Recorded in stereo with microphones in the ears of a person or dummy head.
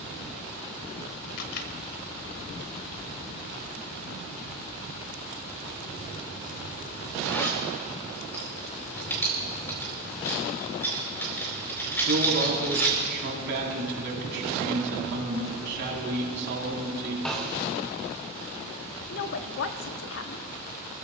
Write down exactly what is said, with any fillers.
Fuel also shrunk back into their picture frames and hung shadowy, sullen seats. No way, what seems to happen?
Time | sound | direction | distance
1.4 | a camera shutter | 60° left (ahead or behind) | 1.3 m
7.2 | a zipper | 15° left (ahead or behind) | 3.5 m
12.1 | a man speaking | 70° right (ahead or behind) | 3.5 m
17.2 | a snare drum | 5° left (ahead or behind) | 2.5 m
19.1 | a woman speaking | 75° left (ahead or behind) | 1.2 m